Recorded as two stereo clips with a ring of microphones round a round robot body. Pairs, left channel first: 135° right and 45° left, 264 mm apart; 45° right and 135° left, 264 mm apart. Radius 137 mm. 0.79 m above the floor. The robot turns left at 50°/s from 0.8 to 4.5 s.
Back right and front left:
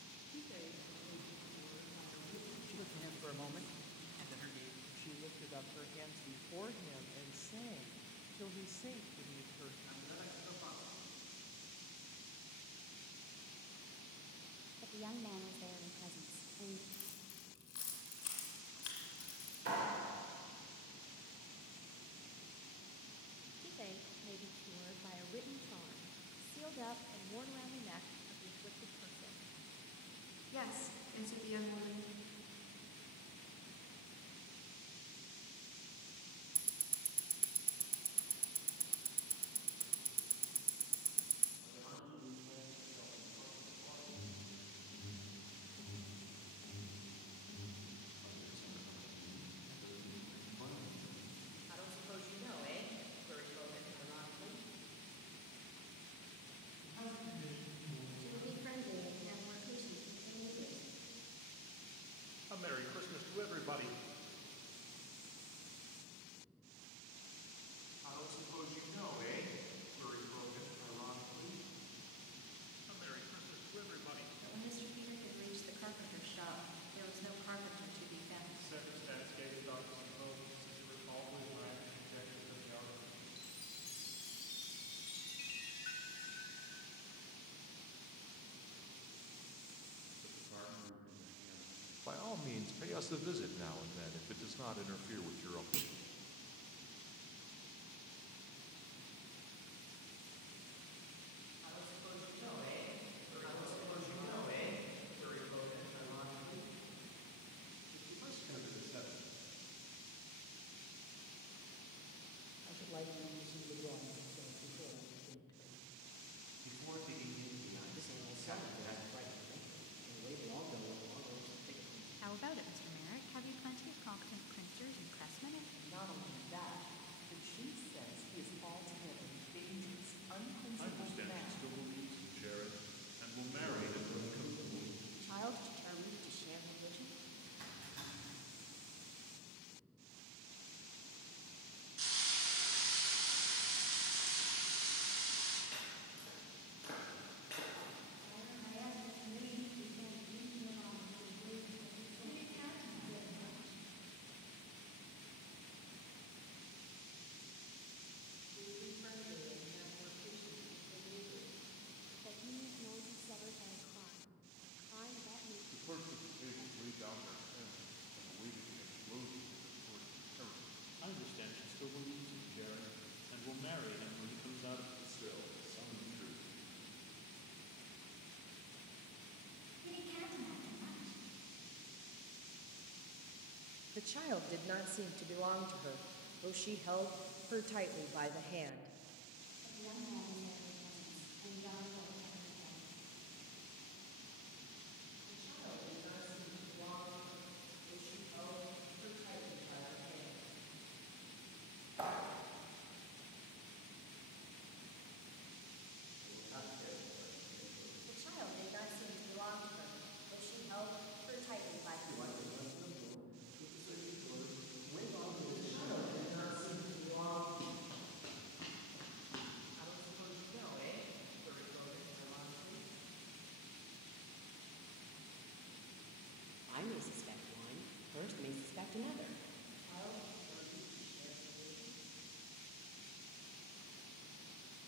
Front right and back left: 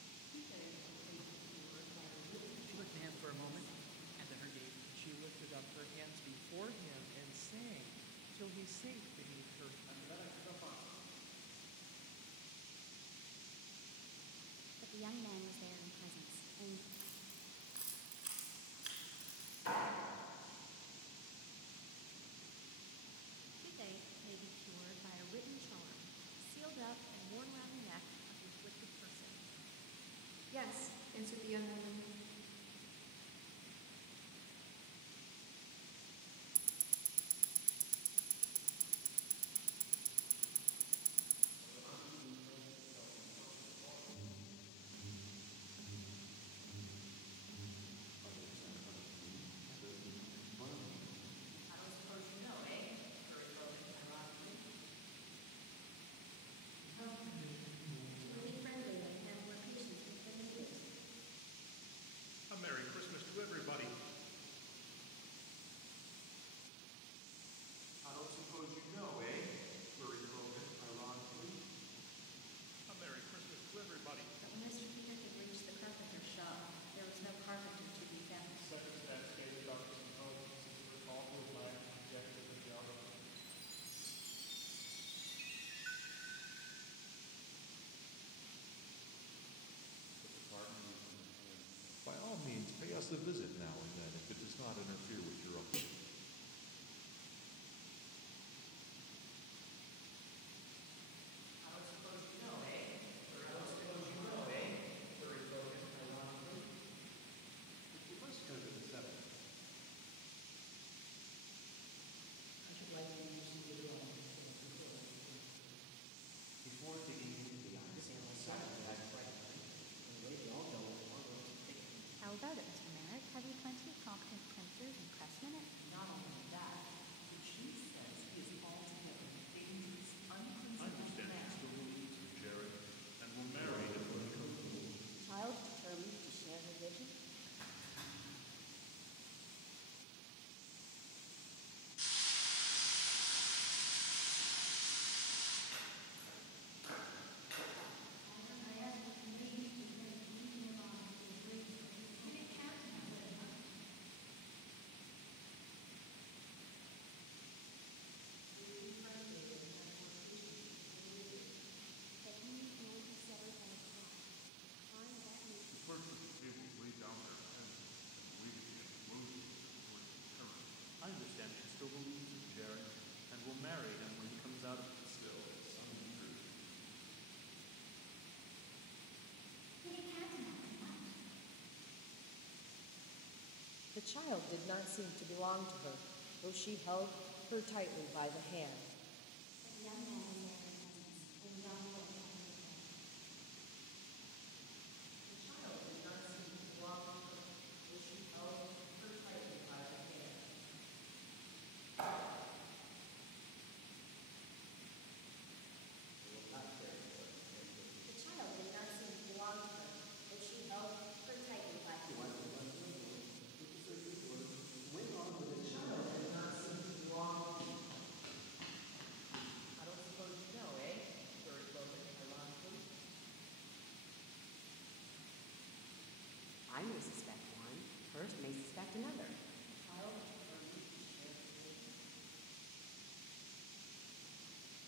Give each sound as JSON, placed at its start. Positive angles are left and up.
{"t": 0.3, "sound": "a woman speaking", "azimuth_deg": -85, "distance_m": 1.2}
{"t": 2.7, "sound": "a man speaking", "azimuth_deg": 175, "distance_m": 0.7}
{"t": 4.9, "sound": "a woman speaking", "azimuth_deg": 150, "distance_m": 0.5}
{"t": 9.9, "sound": "a man speaking", "azimuth_deg": -110, "distance_m": 1.8}
{"t": 14.8, "sound": "a woman speaking", "azimuth_deg": 125, "distance_m": 0.5}
{"t": 16.9, "sound": "keys jangling", "azimuth_deg": -140, "distance_m": 2.5}
{"t": 19.6, "sound": "a clap", "azimuth_deg": -5, "distance_m": 2.5}
{"t": 23.6, "sound": "a woman speaking", "azimuth_deg": 145, "distance_m": 0.7}
{"t": 30.5, "sound": "a woman speaking", "azimuth_deg": -170, "distance_m": 1.1}
{"t": 36.5, "sound": "ticking", "azimuth_deg": 110, "distance_m": 0.6}
{"t": 41.6, "sound": "a woman speaking", "azimuth_deg": 30, "distance_m": 4.0}
{"t": 44.1, "sound": "an alarm", "azimuth_deg": 175, "distance_m": 1.1}
{"t": 48.2, "sound": "a man speaking", "azimuth_deg": -125, "distance_m": 1.8}
{"t": 51.7, "sound": "a man speaking", "azimuth_deg": -45, "distance_m": 2.5}
{"t": 56.8, "sound": "a man speaking", "azimuth_deg": -95, "distance_m": 4.5}
{"t": 58.2, "sound": "a woman speaking", "azimuth_deg": 85, "distance_m": 1.5}
{"t": 62.5, "sound": "a man speaking", "azimuth_deg": -25, "distance_m": 1.0}
{"t": 68.0, "sound": "a man speaking", "azimuth_deg": -140, "distance_m": 2.0}
{"t": 72.9, "sound": "a man speaking", "azimuth_deg": -140, "distance_m": 1.1}
{"t": 74.4, "sound": "a woman speaking", "azimuth_deg": 5, "distance_m": 1.3}
{"t": 78.5, "sound": "a man speaking", "azimuth_deg": 25, "distance_m": 1.9}
{"t": 83.4, "sound": "a chime", "azimuth_deg": -135, "distance_m": 2.5}
{"t": 90.2, "sound": "a man speaking", "azimuth_deg": 20, "distance_m": 1.0}
{"t": 92.1, "sound": "a man speaking", "azimuth_deg": -45, "distance_m": 0.7}
{"t": 95.7, "sound": "a clunk", "azimuth_deg": 40, "distance_m": 0.7}
{"t": 101.6, "sound": "a man speaking", "azimuth_deg": 5, "distance_m": 4.0}
{"t": 103.4, "sound": "a man speaking", "azimuth_deg": -100, "distance_m": 3.0}
{"t": 107.9, "sound": "a man speaking", "azimuth_deg": 40, "distance_m": 1.9}
{"t": 112.6, "sound": "a man speaking", "azimuth_deg": -60, "distance_m": 1.4}
{"t": 116.6, "sound": "a man speaking", "azimuth_deg": 25, "distance_m": 2.0}
{"t": 118.0, "sound": "a man speaking", "azimuth_deg": 80, "distance_m": 1.5}
{"t": 122.2, "sound": "a woman speaking", "azimuth_deg": -150, "distance_m": 0.5}
{"t": 125.8, "sound": "a woman speaking", "azimuth_deg": -55, "distance_m": 1.4}
{"t": 130.8, "sound": "a man speaking", "azimuth_deg": 5, "distance_m": 1.2}
{"t": 133.6, "sound": "a man speaking", "azimuth_deg": -90, "distance_m": 3.0}
{"t": 135.2, "sound": "a woman speaking", "azimuth_deg": 60, "distance_m": 0.8}
{"t": 137.5, "sound": "a zipper", "azimuth_deg": 40, "distance_m": 3.0}
{"t": 142.0, "sound": "frying", "azimuth_deg": 0, "distance_m": 3.0}
{"t": 145.7, "sound": "chopping", "azimuth_deg": -55, "distance_m": 4.5}
{"t": 148.2, "sound": "a woman speaking", "azimuth_deg": -40, "distance_m": 3.0}
{"t": 152.2, "sound": "a woman speaking", "azimuth_deg": -30, "distance_m": 2.0}
{"t": 158.5, "sound": "a woman speaking", "azimuth_deg": -40, "distance_m": 3.0}
{"t": 162.2, "sound": "a woman speaking", "azimuth_deg": 135, "distance_m": 1.0}
{"t": 165.7, "sound": "a man speaking", "azimuth_deg": -30, "distance_m": 0.9}
{"t": 171.0, "sound": "a man speaking", "azimuth_deg": -155, "distance_m": 1.0}
{"t": 175.0, "sound": "a man speaking", "azimuth_deg": -35, "distance_m": 2.0}
{"t": 179.8, "sound": "a woman speaking", "azimuth_deg": 40, "distance_m": 2.5}
{"t": 183.9, "sound": "a woman speaking", "azimuth_deg": 10, "distance_m": 0.5}
{"t": 189.6, "sound": "a woman speaking", "azimuth_deg": 35, "distance_m": 3.5}
{"t": 195.3, "sound": "a woman speaking", "azimuth_deg": -15, "distance_m": 4.0}
{"t": 202.0, "sound": "a clap", "azimuth_deg": 115, "distance_m": 1.5}
{"t": 206.2, "sound": "a man speaking", "azimuth_deg": 30, "distance_m": 3.0}
{"t": 208.1, "sound": "a woman speaking", "azimuth_deg": 70, "distance_m": 1.9}
{"t": 212.1, "sound": "a man speaking", "azimuth_deg": 35, "distance_m": 2.5}
{"t": 215.5, "sound": "a woman speaking", "azimuth_deg": -85, "distance_m": 2.5}
{"t": 217.6, "sound": "running footsteps", "azimuth_deg": -60, "distance_m": 4.5}
{"t": 219.8, "sound": "a man speaking", "azimuth_deg": 55, "distance_m": 1.2}
{"t": 226.7, "sound": "a woman speaking", "azimuth_deg": 20, "distance_m": 0.9}
{"t": 229.8, "sound": "a woman speaking", "azimuth_deg": 55, "distance_m": 2.5}